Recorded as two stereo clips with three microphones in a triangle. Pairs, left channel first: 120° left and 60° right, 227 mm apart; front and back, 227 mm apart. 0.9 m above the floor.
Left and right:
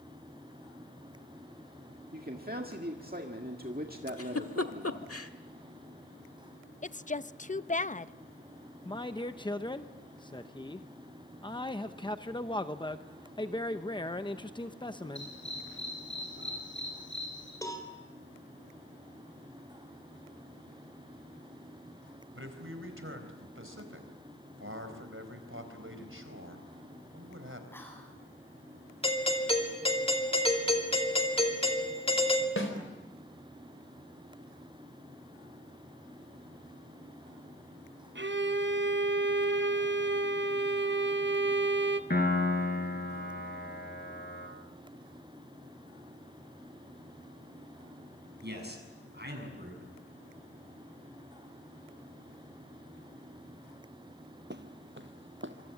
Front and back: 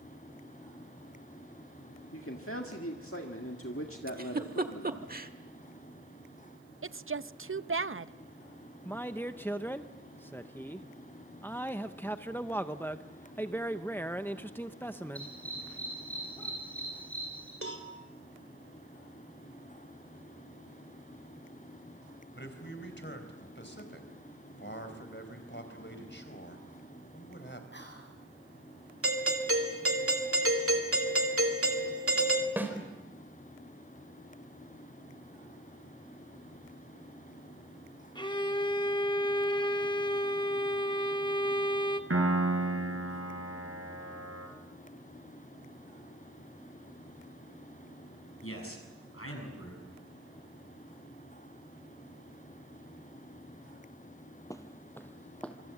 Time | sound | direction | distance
2.1 | a man speaking | 15° right | 1.7 m
4.1 | a giggle | 130° left | 1.3 m
6.8 | a woman speaking | 175° left | 0.7 m
8.8 | a man speaking | 75° left | 0.8 m
15.2 | a dog barking | 85° left | 9.5 m
17.6 | a cowbell | 165° right | 3.5 m
22.3 | a man speaking | 35° right | 4 m
27.7 | whispering | 40° left | 7.5 m
29.0 | a doorbell | 175° right | 2.5 m
32.6 | a snare drum | 100° left | 4 m
38.1 | a violin | 65° right | 1.1 m
42.1 | a piano | 165° left | 3.5 m
48.4 | a man speaking | 15° right | 6.5 m
54.5 | footsteps | 70° right | 1.3 m